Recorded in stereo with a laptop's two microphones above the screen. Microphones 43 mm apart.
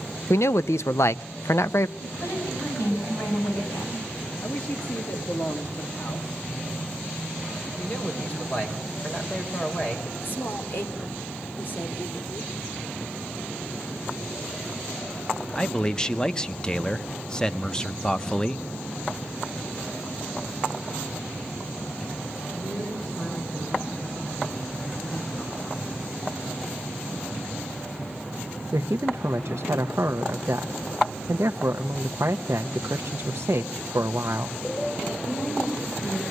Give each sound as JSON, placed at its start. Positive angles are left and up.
{"t": 0.3, "sound": "a man speaking", "side_deg": 75, "distance_m": 0.6}
{"t": 2.0, "sound": "a woman speaking", "side_deg": 75, "distance_m": 8.5}
{"t": 4.4, "sound": "a man speaking", "side_deg": 65, "distance_m": 1.8}
{"t": 7.8, "sound": "a man speaking", "side_deg": 30, "distance_m": 6.0}
{"t": 10.2, "sound": "a woman speaking", "side_deg": 45, "distance_m": 3.5}
{"t": 15.6, "sound": "a man speaking", "side_deg": 15, "distance_m": 0.7}
{"t": 22.5, "sound": "a woman speaking", "side_deg": 60, "distance_m": 7.5}
{"t": 28.7, "sound": "a man speaking", "side_deg": -75, "distance_m": 0.7}
{"t": 35.2, "sound": "a woman speaking", "side_deg": 50, "distance_m": 6.0}